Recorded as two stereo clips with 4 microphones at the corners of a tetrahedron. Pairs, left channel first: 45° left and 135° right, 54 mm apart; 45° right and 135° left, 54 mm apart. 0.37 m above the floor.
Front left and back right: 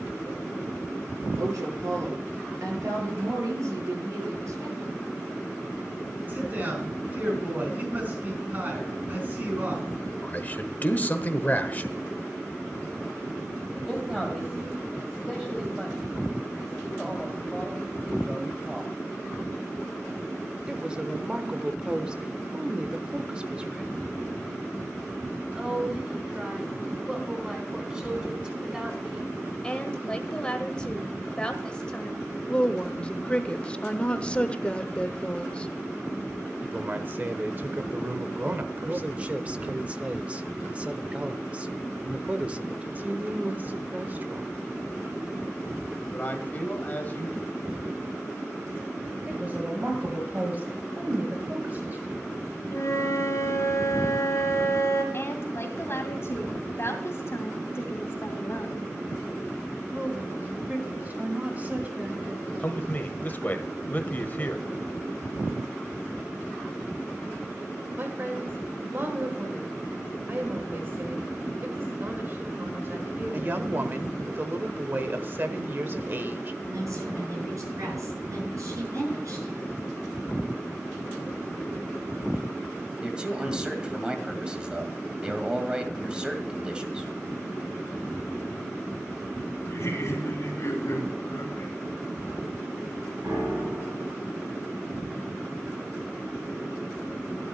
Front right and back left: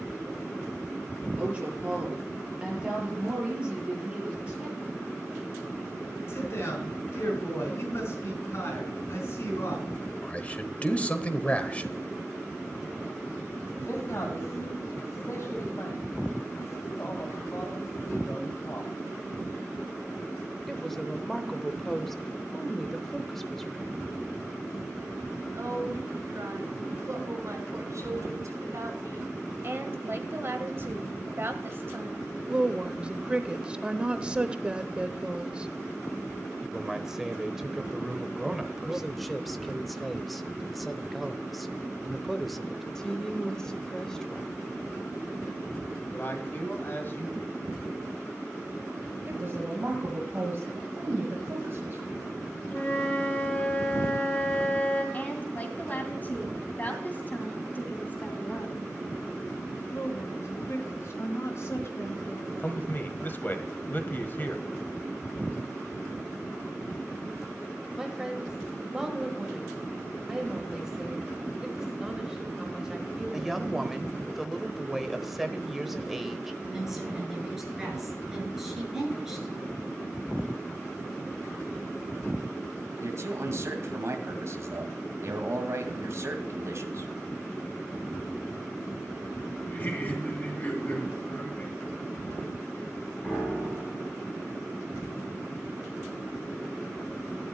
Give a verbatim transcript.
Ocho followed and found it more easy than he had expected. Sit down, dear boy. You must be tired. I see you are. I should do something rash. Just now, this is especially funny. It's all a falling Hugo Paul. It was a remarkable pose. Only the focus was right. Oh, he cried. What will my poor children do without me? And, like the latter too, about this time, glowworms and crickets are not such bad bedfellows. People might say they took up the room of grown-ups. Northern ships carried slaves, and southern colonies, and the quotas of it teeming with suppressed life. But I feel as you. It was a remarkable pose. Only the focus was right. And, like the latter too, about this time, Dickens fell in love. Glowworms and crickets are not such bad bedfellows. Come with me, this way. Liffey is here. My friends, long live women. I am only saying, it's astonishing how much I feel. A young woman with a little boy of seven years of age. The minister and they reached the grass, and she vanished. They're too uncertain for my purposes, though. They are all right under certain conditions.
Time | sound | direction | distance
1.4 | a woman speaking | 155° right | 6.5 m
6.3 | a man speaking | 80° right | 5 m
10.2 | a man speaking | 5° left | 1.0 m
13.9 | a man speaking | 60° right | 2.5 m
20.7 | a woman speaking | 115° right | 0.9 m
25.5 | a woman speaking | 150° left | 4 m
29.6 | a woman speaking | 115° left | 1.5 m
32.5 | a woman speaking | 85° left | 0.9 m
36.6 | a man speaking | 150° right | 1.1 m
38.8 | a man speaking | 130° right | 0.8 m
43.0 | a woman speaking | 115° right | 1.3 m
46.1 | a man speaking | 5° right | 2 m
49.3 | a woman speaking | 175° left | 2 m
52.7 | a flute | 15° left | 3 m
55.1 | a woman speaking | 10° left | 2.5 m
59.9 | a woman speaking | 75° right | 3 m
62.6 | a man speaking | 5° right | 1.5 m
68.0 | a woman speaking | 150° right | 1.8 m
73.3 | a woman speaking | 140° right | 1.1 m
76.6 | a woman speaking | 140° right | 6 m
83.0 | a man speaking | 155° left | 2 m
89.6 | laughter | 15° left | 3 m
93.2 | a piano | 120° right | 7 m